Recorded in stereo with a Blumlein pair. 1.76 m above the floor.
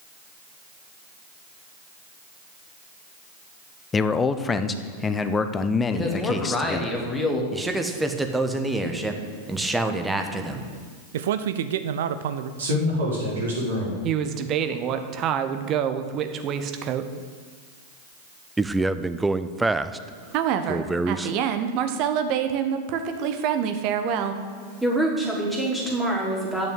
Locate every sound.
3.9 s a man speaking: 15° left, 0.7 m
5.9 s a man speaking: 15° left, 2 m
7.5 s a man speaking: 5° right, 1.2 m
11.1 s a man speaking: 60° right, 0.7 m
12.6 s a man speaking: 65° right, 5 m
14.0 s a man speaking: 35° right, 1.0 m
18.6 s a man speaking: 5° right, 0.6 m
20.3 s a woman speaking: 40° right, 1.2 m
24.8 s a woman speaking: 5° right, 4 m